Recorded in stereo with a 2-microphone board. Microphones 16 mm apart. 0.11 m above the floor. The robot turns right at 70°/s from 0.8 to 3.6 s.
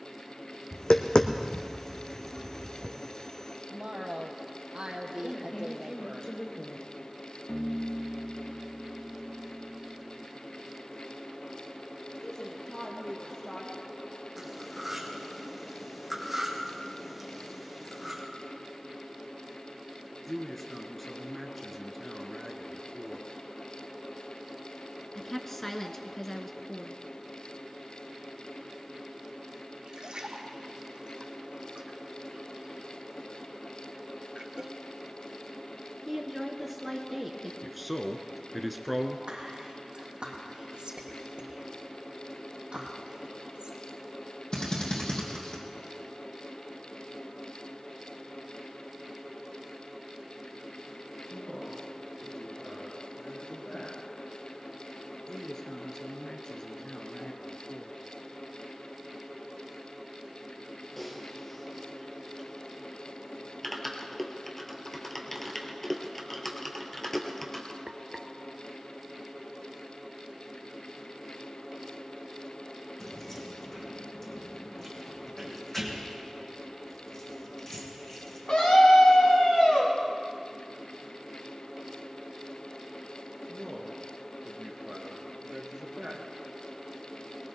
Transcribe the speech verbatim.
Tomorrow, I'll be a day laborer. Absolutely. Isn't it time we get started? Julius found himself matches in town, ragged and poor. I kept silent because I was poor. He enjoyed the slight ache. If so, it is probably... Always a good deal. Always. Julius found himself matches in town, ragged and poor.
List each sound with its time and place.
0.7 s tapping: 70° left (ahead or behind), 1.4 m; by 3.0 s 45° right (ahead or behind), 1.4 m
3.7 s a woman speaking: 65° right (ahead or behind), 3 m
5.2 s a woman speaking: 40° left (ahead or behind), 6.5 m
7.5 s a piano: 80° left, 2 m
12.2 s a woman speaking: 35° left (ahead or behind), 3 m
14.4 s cutlery clinking: 10° right (ahead or behind), 3 m
20.3 s a man speaking: 10° left (ahead or behind), 1.6 m
25.1 s a woman speaking: 20° left (ahead or behind), 1.1 m
29.8 s a splash: 60° right (ahead or behind), 2 m
36.1 s a woman speaking: 5° right (ahead or behind), 1.6 m
37.6 s a man speaking: 5° right (ahead or behind), 1.2 m
39.3 s whispering: 70° right (ahead or behind), 3.5 m
44.5 s a drill: 55° left (ahead or behind), 3 m
51.3 s a man speaking: 70° left (ahead or behind), 8 m
55.3 s a man speaking: 40° left (ahead or behind), 1.6 m
61.0 s typing on a keyboard: 10° left (ahead or behind), 1.8 m
67.9 s frying: 45° right (ahead or behind), 0.8 m
73.0 s keys jangling: 15° left (ahead or behind), 4 m
78.5 s a scream: 70° left (ahead or behind), 8 m
83.5 s a man speaking: 40° right (ahead or behind), 2 m